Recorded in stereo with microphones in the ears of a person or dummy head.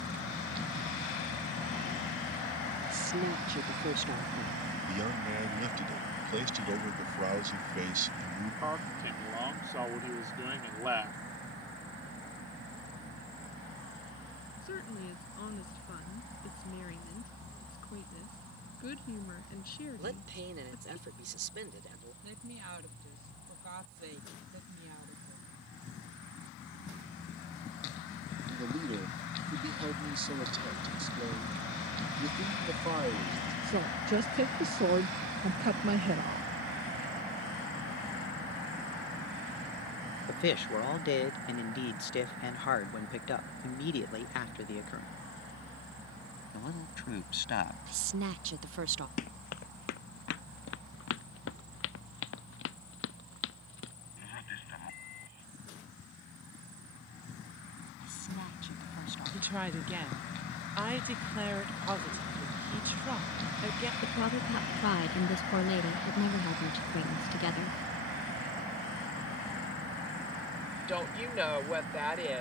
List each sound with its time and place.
2.8 s a woman speaking: 55° right (ahead or behind)
4.9 s a man speaking: 50° right (ahead or behind)
8.6 s a man speaking: 15° right (ahead or behind)
14.6 s a woman speaking: 50° left (ahead or behind)
20.0 s a man speaking: 65° right (ahead or behind)
22.2 s a woman speaking: 80° right
28.5 s a man speaking: 35° right (ahead or behind)
33.6 s a woman speaking: 45° right (ahead or behind)
40.3 s a man speaking: 60° left (ahead or behind)
46.5 s a man speaking: 60° left (ahead or behind)
47.9 s a woman speaking: 75° right (ahead or behind)
49.2 s running footsteps: 50° left (ahead or behind); by 53.9 s 80° left
54.2 s a man speaking: 60° left (ahead or behind)
58.0 s a woman speaking: 80° left
59.3 s a woman speaking: 10° right (ahead or behind)
64.0 s a woman speaking: 65° left (ahead or behind)
70.9 s a woman speaking: 5° right (ahead or behind)